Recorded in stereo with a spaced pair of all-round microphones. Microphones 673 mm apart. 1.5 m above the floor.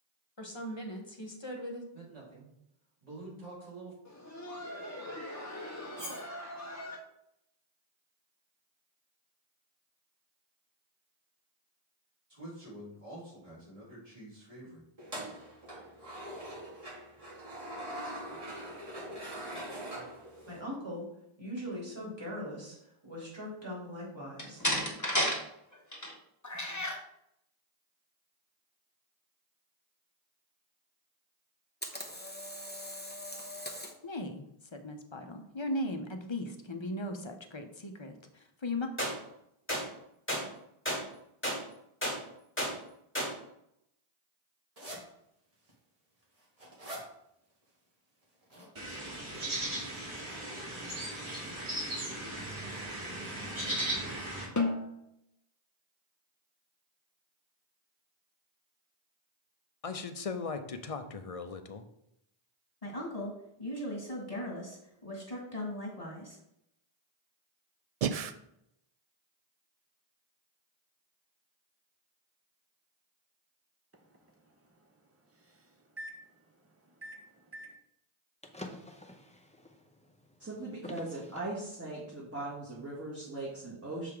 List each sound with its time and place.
0.4 s a woman speaking: 40° left (ahead or behind), 1.2 m
1.9 s a man speaking: 80° right, 3.5 m
4.0 s laughter: 25° left (ahead or behind), 0.7 m
6.0 s cutlery clinking: 50° right (ahead or behind), 3.5 m
12.3 s a man speaking: 60° right (ahead or behind), 4 m
15.0 s keys jangling: 60° right (ahead or behind), 2.5 m
20.5 s a woman speaking: 40° right (ahead or behind), 3 m
24.4 s a door slam: 25° left (ahead or behind), 1.3 m
26.4 s a cat meowing: 25° left (ahead or behind), 0.8 m
31.8 s a camera shutter: 15° left (ahead or behind), 0.8 m
34.0 s a woman speaking: 45° left (ahead or behind), 0.8 m
39.0 s a gunshot: 20° left (ahead or behind), 1.6 m
44.8 s a zipper: 65° right (ahead or behind), 1.8 m
48.8 s a bird: 45° right (ahead or behind), 2.5 m
54.6 s a snare drum: 30° left (ahead or behind), 0.7 m
59.8 s a man speaking: 60° left (ahead or behind), 0.7 m
62.8 s a woman speaking: 60° left (ahead or behind), 1.9 m
68.0 s breathing: 65° right (ahead or behind), 0.5 m
73.9 s a microwave: 20° right (ahead or behind), 0.7 m
78.4 s a drawer: 10° left (ahead or behind), 0.6 m
80.4 s a woman speaking: 20° right (ahead or behind), 1.8 m